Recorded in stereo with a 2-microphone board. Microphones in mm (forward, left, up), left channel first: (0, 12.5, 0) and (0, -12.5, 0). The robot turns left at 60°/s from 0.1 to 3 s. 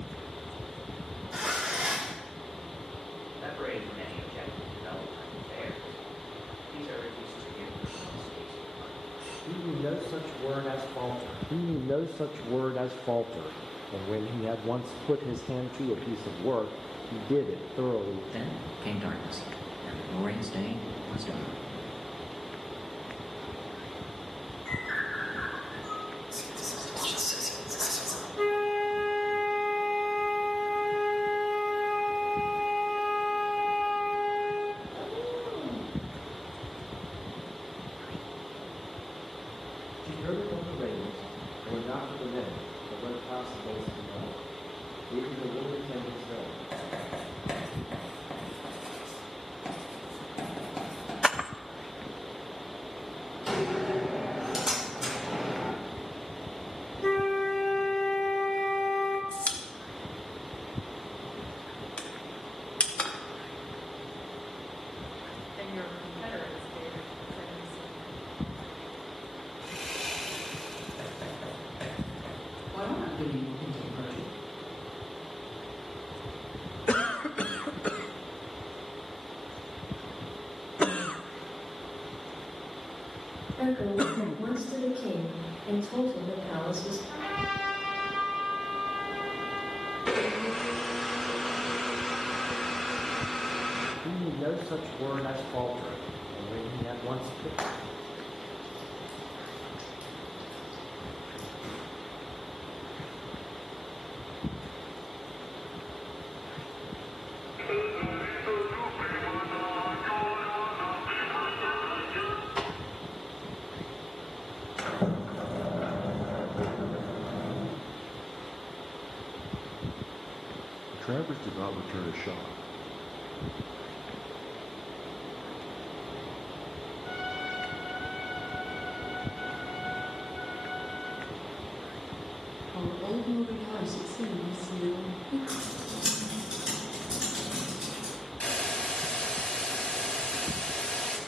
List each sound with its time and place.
1.3 s a zipper: 45° right, 4.5 m; by 2.1 s 95° right, 4.5 m
3.4 s a man speaking: 30° right (ahead or behind), 7.5 m
7.8 s a cough: 15° right (ahead or behind), 4.5 m
9.5 s a man speaking: 15° right (ahead or behind), 1.6 m
11.5 s a man speaking: 40° right (ahead or behind), 0.5 m
18.3 s a man speaking: 40° right (ahead or behind), 1.6 m
24.6 s a bird: 30° left (ahead or behind), 3 m
26.3 s whispering: 5° right (ahead or behind), 1.6 m
28.4 s a flute: 10° right (ahead or behind), 0.6 m
34.8 s a cat meowing: 55° right (ahead or behind), 2.5 m
40.0 s a man speaking: 10° left (ahead or behind), 1.7 m
46.7 s writing: 25° right (ahead or behind), 2.5 m
51.2 s a camera shutter: 45° right (ahead or behind), 0.6 m
53.5 s a door slam: 20° right (ahead or behind), 4 m
57.0 s a flute: 25° left (ahead or behind), 1.3 m
59.3 s a pop: 55° left (ahead or behind), 1.2 m
65.6 s a woman speaking: 5° right (ahead or behind), 3.5 m
69.6 s sawing: 20° left (ahead or behind), 1.7 m
71.0 s writing: 15° right (ahead or behind), 6.5 m
72.7 s a woman speaking: 15° left (ahead or behind), 3.5 m
76.9 s a cough: 55° left (ahead or behind), 0.7 m
83.6 s a woman speaking: 55° right (ahead or behind), 4 m
87.1 s a trumpet: 25° right (ahead or behind), 7.5 m
90.1 s a blender: 15° left (ahead or behind), 1.3 m
94.0 s a man speaking: 50° right (ahead or behind), 1.3 m
97.6 s frying: 65° right (ahead or behind), 3.5 m
101.6 s a whoosh: 40° right (ahead or behind), 7.5 m
107.6 s singing: 30° left (ahead or behind), 1.9 m
112.6 s a snare drum: 30° left (ahead or behind), 1.5 m
114.8 s a sliding door: 20° left (ahead or behind), 1.7 m
120.9 s a man speaking: 30° right (ahead or behind), 0.6 m
127.0 s a trumpet: 40° right (ahead or behind), 4.5 m
132.7 s a woman speaking: 5° right (ahead or behind), 2 m
135.5 s typing on a keyboard: 30° right (ahead or behind), 7.5 m
138.4 s a hiss: 80° left, 3.5 m